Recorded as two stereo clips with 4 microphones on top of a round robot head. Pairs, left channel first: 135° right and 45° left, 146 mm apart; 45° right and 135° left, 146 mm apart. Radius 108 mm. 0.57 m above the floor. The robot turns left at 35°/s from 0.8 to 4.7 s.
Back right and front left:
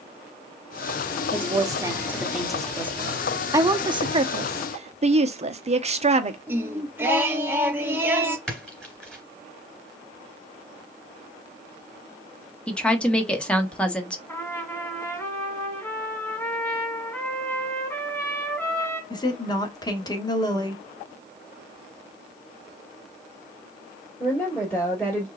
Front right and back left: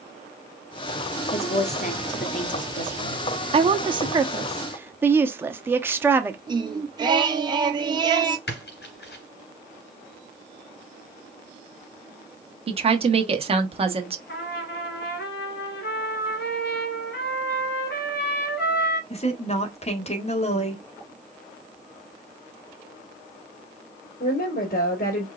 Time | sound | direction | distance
1.3 | a woman speaking | 5° right | 1.1 m
3.5 | a woman speaking | 105° left | 1.0 m
6.5 | singing | 110° left | 1.4 m
8.5 | a splash | 50° right | 2.5 m
12.7 | a woman speaking | 145° left | 1.4 m
14.3 | a trumpet | 60° right | 1.3 m
19.1 | a woman speaking | 80° right | 1.4 m
24.2 | a woman speaking | 55° right | 2.5 m